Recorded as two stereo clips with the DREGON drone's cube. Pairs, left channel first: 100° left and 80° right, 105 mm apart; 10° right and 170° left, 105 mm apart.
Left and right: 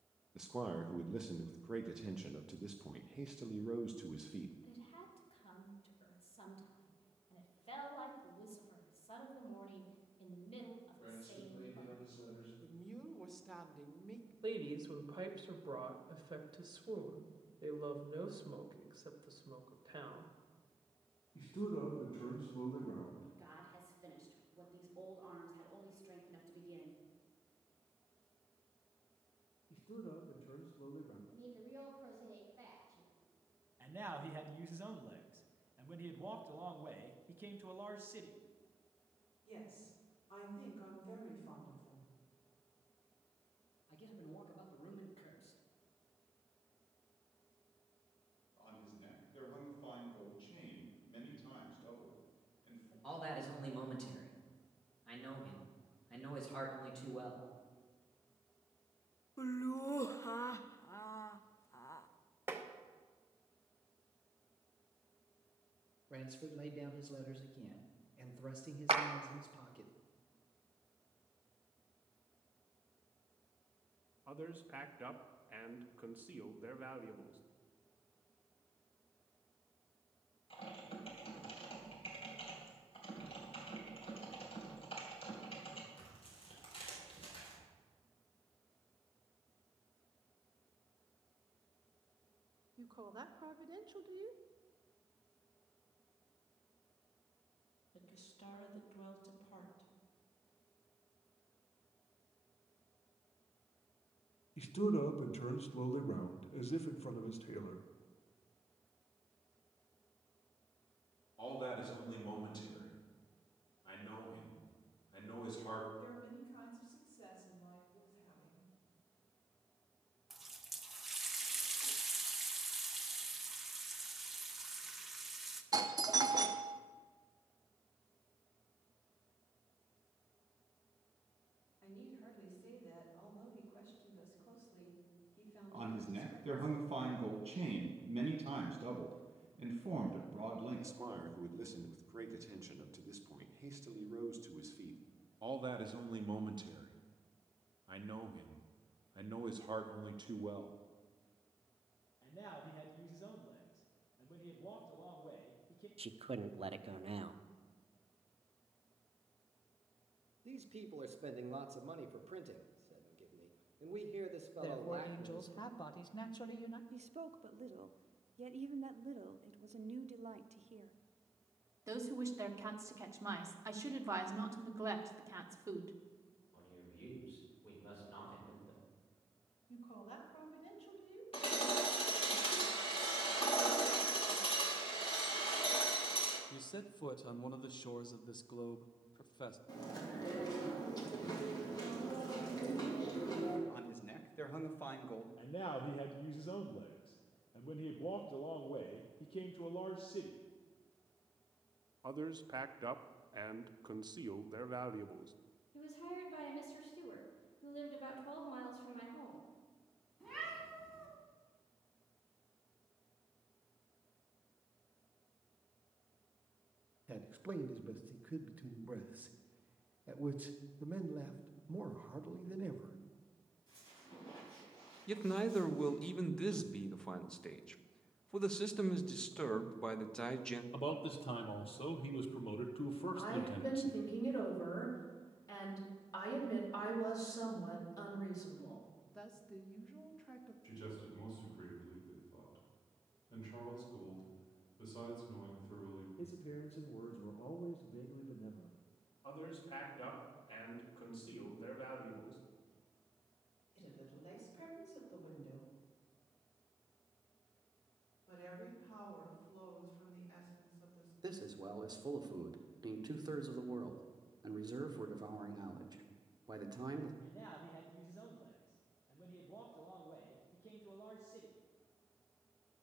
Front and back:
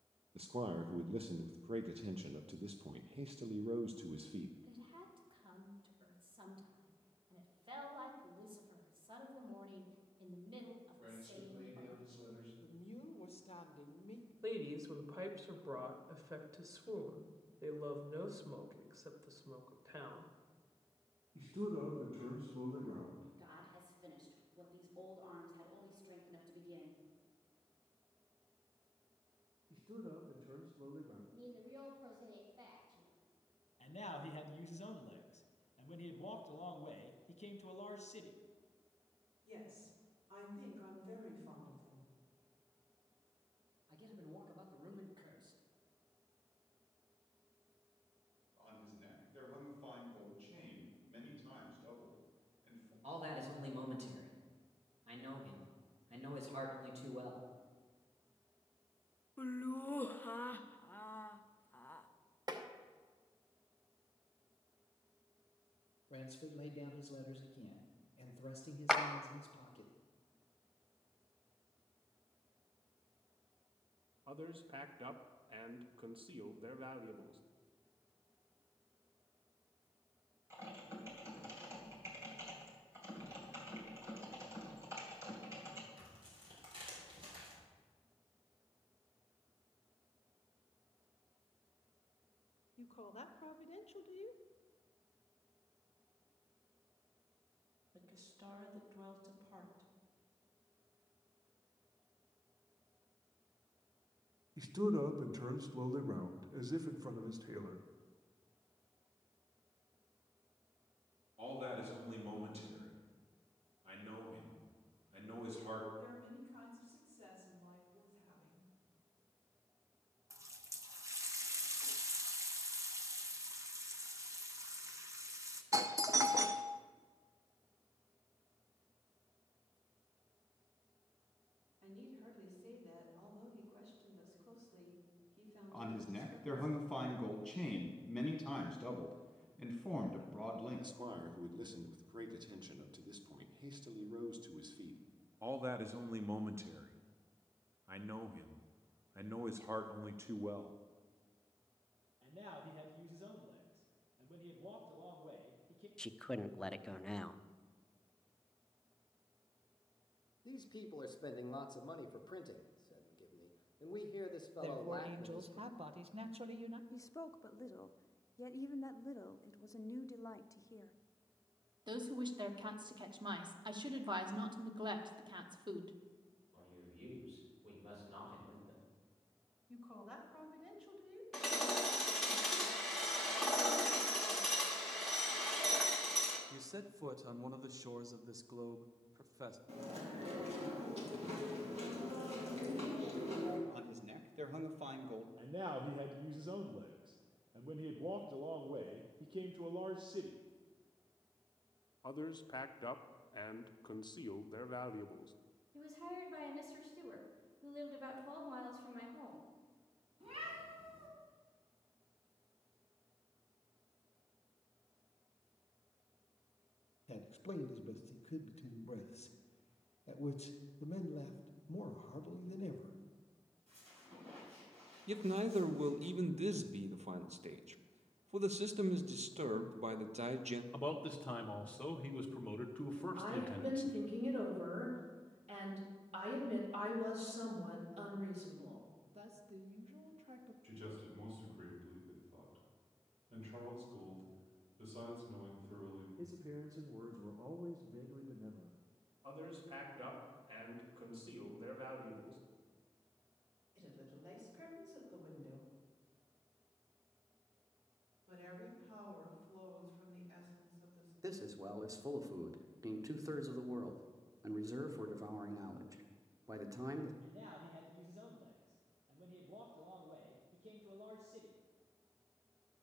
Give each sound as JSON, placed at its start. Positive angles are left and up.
{"t": 0.3, "sound": "a man speaking", "azimuth_deg": -165, "distance_m": 0.6}
{"t": 4.6, "sound": "a woman speaking", "azimuth_deg": 130, "distance_m": 2.0}
{"t": 11.0, "sound": "a man speaking", "azimuth_deg": 140, "distance_m": 6.0}
{"t": 12.6, "sound": "a woman speaking", "azimuth_deg": 10, "distance_m": 1.3}
{"t": 14.4, "sound": "a woman speaking", "azimuth_deg": -130, "distance_m": 1.4}
{"t": 21.4, "sound": "a man speaking", "azimuth_deg": 140, "distance_m": 1.7}
{"t": 23.4, "sound": "a woman speaking", "azimuth_deg": -140, "distance_m": 4.5}
{"t": 29.7, "sound": "a man speaking", "azimuth_deg": 125, "distance_m": 1.0}
{"t": 31.3, "sound": "a woman speaking", "azimuth_deg": -140, "distance_m": 2.5}
{"t": 33.8, "sound": "a man speaking", "azimuth_deg": -5, "distance_m": 1.3}
{"t": 39.5, "sound": "a woman speaking", "azimuth_deg": 135, "distance_m": 5.0}
{"t": 43.9, "sound": "a man speaking", "azimuth_deg": 120, "distance_m": 2.0}
{"t": 48.6, "sound": "a man speaking", "azimuth_deg": 145, "distance_m": 6.0}
{"t": 53.0, "sound": "a man speaking", "azimuth_deg": -175, "distance_m": 1.9}
{"t": 59.4, "sound": "laughter", "azimuth_deg": 50, "distance_m": 0.6}
{"t": 62.5, "sound": "tapping", "azimuth_deg": -145, "distance_m": 0.9}
{"t": 66.1, "sound": "a man speaking", "azimuth_deg": 0, "distance_m": 1.1}
{"t": 68.9, "sound": "a clap", "azimuth_deg": -105, "distance_m": 1.1}
{"t": 74.3, "sound": "a man speaking", "azimuth_deg": -155, "distance_m": 0.8}
{"t": 80.5, "sound": "typing on a keyboard", "azimuth_deg": 110, "distance_m": 2.5}
{"t": 86.0, "sound": "tearing paper", "azimuth_deg": 135, "distance_m": 4.0}
{"t": 92.8, "sound": "a woman speaking", "azimuth_deg": -30, "distance_m": 0.8}
{"t": 97.9, "sound": "a woman speaking", "azimuth_deg": 110, "distance_m": 2.5}
{"t": 104.6, "sound": "a man speaking", "azimuth_deg": 115, "distance_m": 0.8}
{"t": 111.4, "sound": "a man speaking", "azimuth_deg": 150, "distance_m": 3.5}
{"t": 116.0, "sound": "a woman speaking", "azimuth_deg": 150, "distance_m": 5.0}
{"t": 120.3, "sound": "a running tap", "azimuth_deg": -165, "distance_m": 0.8}
{"t": 125.7, "sound": "a doorbell", "azimuth_deg": -130, "distance_m": 0.6}
{"t": 131.8, "sound": "a woman speaking", "azimuth_deg": 170, "distance_m": 4.5}
{"t": 135.7, "sound": "a man speaking", "azimuth_deg": -100, "distance_m": 1.1}
{"t": 140.8, "sound": "a man speaking", "azimuth_deg": -140, "distance_m": 1.1}
{"t": 145.4, "sound": "a man speaking", "azimuth_deg": -125, "distance_m": 0.6}
{"t": 152.2, "sound": "a man speaking", "azimuth_deg": 155, "distance_m": 1.3}
{"t": 156.0, "sound": "a man speaking", "azimuth_deg": -95, "distance_m": 0.6}
{"t": 160.4, "sound": "a man speaking", "azimuth_deg": -65, "distance_m": 0.6}
{"t": 164.6, "sound": "a man speaking", "azimuth_deg": 145, "distance_m": 0.8}
{"t": 166.9, "sound": "a woman speaking", "azimuth_deg": -75, "distance_m": 0.6}
{"t": 171.9, "sound": "a woman speaking", "azimuth_deg": -140, "distance_m": 1.1}
{"t": 176.5, "sound": "a man speaking", "azimuth_deg": 165, "distance_m": 6.5}
{"t": 179.7, "sound": "a woman speaking", "azimuth_deg": 85, "distance_m": 3.0}
{"t": 181.3, "sound": "hammering", "azimuth_deg": 75, "distance_m": 2.0}
{"t": 186.5, "sound": "a man speaking", "azimuth_deg": 130, "distance_m": 0.6}
{"t": 189.7, "sound": "chewing", "azimuth_deg": 155, "distance_m": 2.5}
{"t": 193.7, "sound": "a man speaking", "azimuth_deg": 170, "distance_m": 1.1}
{"t": 195.4, "sound": "a man speaking", "azimuth_deg": 130, "distance_m": 0.6}
{"t": 202.0, "sound": "a man speaking", "azimuth_deg": -40, "distance_m": 0.6}
{"t": 205.7, "sound": "a woman speaking", "azimuth_deg": 110, "distance_m": 3.5}
{"t": 210.2, "sound": "a cat meowing", "azimuth_deg": -170, "distance_m": 3.5}
{"t": 217.1, "sound": "a man speaking", "azimuth_deg": -5, "distance_m": 1.1}
{"t": 223.7, "sound": "a squeak", "azimuth_deg": 150, "distance_m": 6.5}
{"t": 225.1, "sound": "a man speaking", "azimuth_deg": -175, "distance_m": 0.7}
{"t": 230.7, "sound": "a man speaking", "azimuth_deg": 65, "distance_m": 1.0}
{"t": 233.2, "sound": "a woman speaking", "azimuth_deg": 160, "distance_m": 3.5}
{"t": 239.1, "sound": "a woman speaking", "azimuth_deg": -175, "distance_m": 1.5}
{"t": 240.6, "sound": "a man speaking", "azimuth_deg": 150, "distance_m": 5.5}
{"t": 246.2, "sound": "a man speaking", "azimuth_deg": 115, "distance_m": 0.8}
{"t": 249.2, "sound": "a man speaking", "azimuth_deg": 135, "distance_m": 3.0}
{"t": 253.8, "sound": "a woman speaking", "azimuth_deg": 110, "distance_m": 5.5}
{"t": 258.3, "sound": "a woman speaking", "azimuth_deg": 160, "distance_m": 6.0}
{"t": 261.2, "sound": "a man speaking", "azimuth_deg": -130, "distance_m": 1.0}
{"t": 267.2, "sound": "a man speaking", "azimuth_deg": 165, "distance_m": 1.4}